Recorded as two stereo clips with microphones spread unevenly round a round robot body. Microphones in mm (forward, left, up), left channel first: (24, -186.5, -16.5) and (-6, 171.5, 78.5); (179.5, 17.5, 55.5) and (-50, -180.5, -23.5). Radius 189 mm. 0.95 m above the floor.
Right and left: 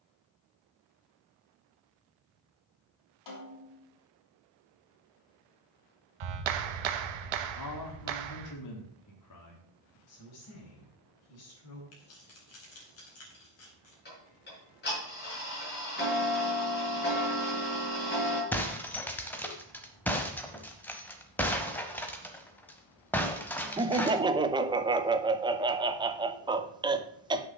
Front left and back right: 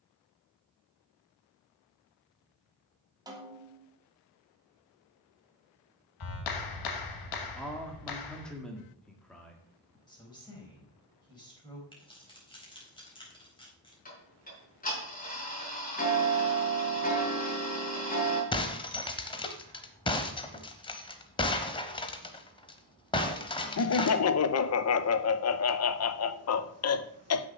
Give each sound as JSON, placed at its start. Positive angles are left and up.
{"t": 3.3, "sound": "a snare drum", "azimuth_deg": -65, "distance_m": 3.0}
{"t": 6.2, "sound": "a clap", "azimuth_deg": 75, "distance_m": 1.1}
{"t": 7.5, "sound": "a man speaking", "azimuth_deg": -50, "distance_m": 1.9}
{"t": 10.1, "sound": "a woman speaking", "azimuth_deg": -35, "distance_m": 5.0}
{"t": 11.9, "sound": "keys jangling", "azimuth_deg": -35, "distance_m": 4.5}
{"t": 14.1, "sound": "ticking", "azimuth_deg": -20, "distance_m": 5.0}
{"t": 18.5, "sound": "breaking glass", "azimuth_deg": 20, "distance_m": 0.8}
{"t": 23.8, "sound": "laughter", "azimuth_deg": 5, "distance_m": 0.7}